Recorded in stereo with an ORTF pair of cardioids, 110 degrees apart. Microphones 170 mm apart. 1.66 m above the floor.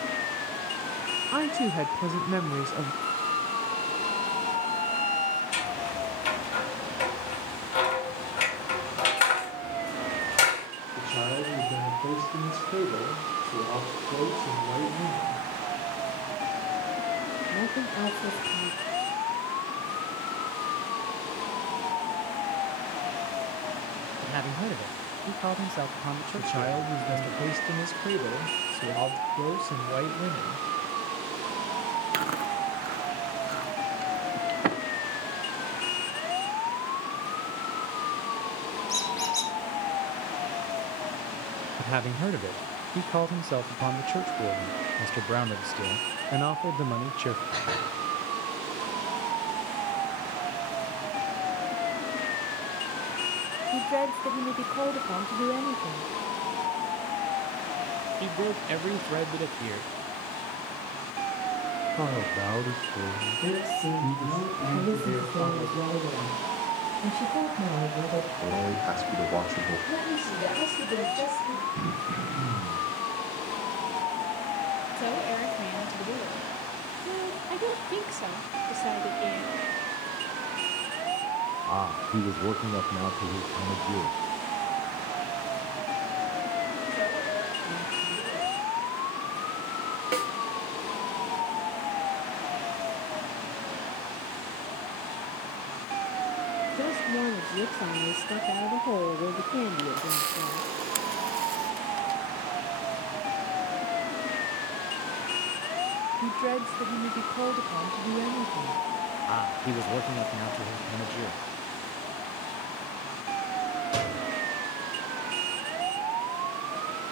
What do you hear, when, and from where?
1.3 s a woman speaking: 15° right, 1.0 m
3.0 s a flute: 45° left, 3.5 m
5.5 s scissors: 45° left, 7 m
11.0 s a man speaking: 35° right, 3.5 m
17.5 s a woman speaking: 65° left, 1.3 m
24.2 s a man speaking: 55° right, 0.5 m
26.4 s a man speaking: 65° right, 1.3 m
32.1 s chewing: 65° right, 1.7 m
38.9 s a squeak: 20° left, 6.5 m
41.8 s a man speaking: 50° right, 0.6 m
47.5 s dishes clattering: 30° right, 7 m
53.7 s a woman speaking: 10° right, 1.8 m
58.2 s a man speaking: 45° right, 0.6 m
61.9 s a man speaking: 10° right, 1.2 m
63.4 s a man speaking: 15° left, 5 m
64.7 s a woman speaking: 45° right, 3.5 m
68.4 s a man speaking: 15° right, 2.5 m
69.9 s a woman speaking: 55° left, 6.5 m
71.8 s throat clearing: 65° right, 2 m
75.0 s a woman speaking: 45° left, 2 m
77.0 s a woman speaking: 45° right, 1.2 m
81.7 s a man speaking: 25° right, 0.6 m
86.9 s a woman speaking: 35° left, 10 m
90.1 s a snare drum: 70° right, 1.7 m
96.8 s a woman speaking: 45° left, 0.6 m
99.8 s a camera shutter: 60° right, 0.7 m
106.2 s a woman speaking: 65° right, 0.6 m
109.3 s a man speaking: 40° left, 0.8 m
113.9 s a door slam: 25° right, 5.5 m